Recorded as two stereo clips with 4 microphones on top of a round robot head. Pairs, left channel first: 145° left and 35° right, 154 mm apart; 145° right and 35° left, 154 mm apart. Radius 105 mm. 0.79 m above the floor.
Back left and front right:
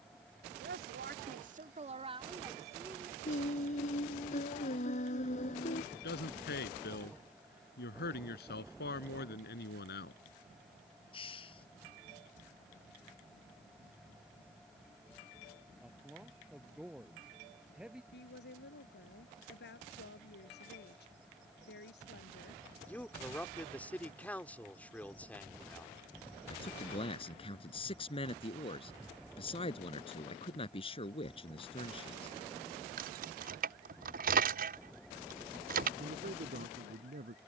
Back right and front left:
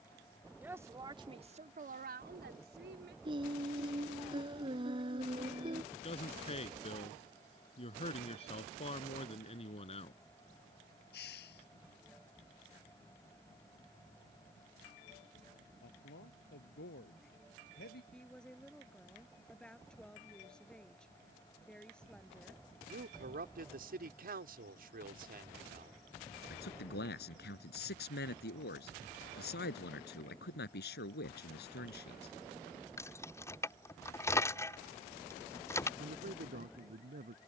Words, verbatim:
This horse may circle around and see. It doesn't pay, Phil. You're hurting yourself far more than anyone else. Across a gorge. Heviki was a little boy, about twelve years of age, very slender. You corrupted the city council, shrilled Sandow. I took the glass and counted six men at the oars. Besides one or two, I could not be sure which in the stern sheets. I was afraid the doctor would never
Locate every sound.
0.6 s a woman speaking: 40° right; by 3.1 s 45° left
3.2 s singing: 100° left
5.9 s a man speaking: 165° left
11.1 s a hiss: 160° right
15.8 s a man speaking: 125° right
18.1 s a woman speaking: 130° left
22.9 s a man speaking: 60° left
26.5 s a man speaking: 160° right
33.0 s keys jangling: 70° right
36.0 s a man speaking: straight ahead